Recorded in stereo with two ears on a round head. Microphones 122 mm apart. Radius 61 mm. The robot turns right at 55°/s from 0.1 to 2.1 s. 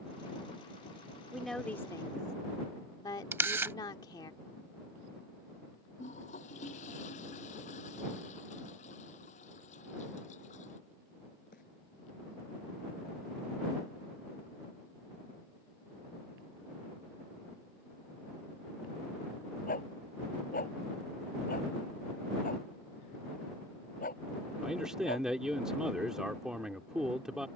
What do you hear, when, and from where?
1.3 s a woman speaking: 5° right; by 4.3 s 35° left
3.3 s a camera shutter: 20° right (ahead or behind)
6.0 s a toilet flushing: 60° left (ahead or behind)
11.5 s a bird: 70° left (ahead or behind)
19.7 s a dog barking: 65° left (ahead or behind)
24.6 s a man speaking: 5° right (ahead or behind)